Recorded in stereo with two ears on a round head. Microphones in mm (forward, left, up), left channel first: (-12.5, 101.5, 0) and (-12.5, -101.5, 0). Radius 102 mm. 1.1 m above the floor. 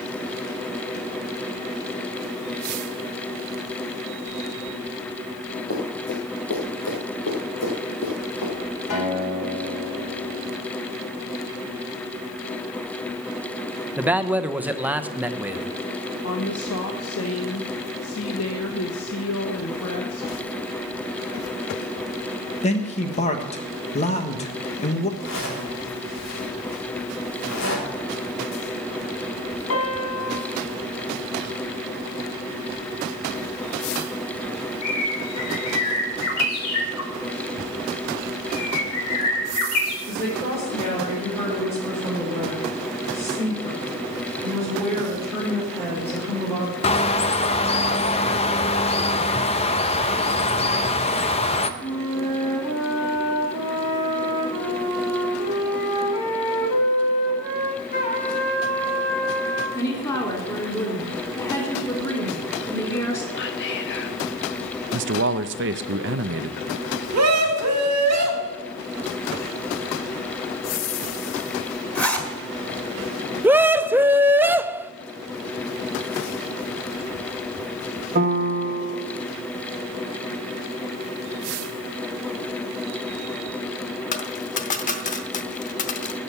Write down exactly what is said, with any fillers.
The bad weather was at last met with. On the soft sand, see there his seal and crest. Then he barked loud and whooped. As they crossed the gallery, he heard a whisper from the weather. Sleeper. He was aware of the turning of heads that come along. Many flowers were in bloom. The hedges were green, and the air splendid. Mister Waller's face grew animated.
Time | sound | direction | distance
5.7 | running footsteps | 50° left (ahead or behind) | 4 m
8.9 | a guitar | 80° left | 7.5 m
14.0 | a man speaking | 5° right (ahead or behind) | 0.8 m
16.2 | a woman speaking | 70° left (ahead or behind) | 1.2 m
22.6 | a man speaking | 30° left (ahead or behind) | 1.4 m
25.2 | a zipper | 55° left (ahead or behind) | 4.5 m
29.7 | a piano | 65° left (ahead or behind) | 3.5 m
34.8 | a bird | 80° left | 3 m
40.1 | a woman speaking | 10° left (ahead or behind) | 4.5 m
46.8 | a bird | 25° left (ahead or behind) | 0.6 m
51.8 | a flute | 80° left | 7.5 m
57.9 | a trumpet | 35° left (ahead or behind) | 2.5 m
59.8 | a woman speaking | 20° left (ahead or behind) | 3.5 m
63.3 | whispering | 50° left (ahead or behind) | 1.4 m
64.9 | a man speaking | 50° right (ahead or behind) | 0.5 m
67.1 | a scream | 75° right (ahead or behind) | 2.5 m
72.0 | a zipper | 5° left (ahead or behind) | 1.8 m
73.4 | a scream | 10° right (ahead or behind) | 0.6 m
78.2 | a piano | 35° right (ahead or behind) | 1.2 m
84.1 | a dropped coin | 35° left (ahead or behind) | 0.9 m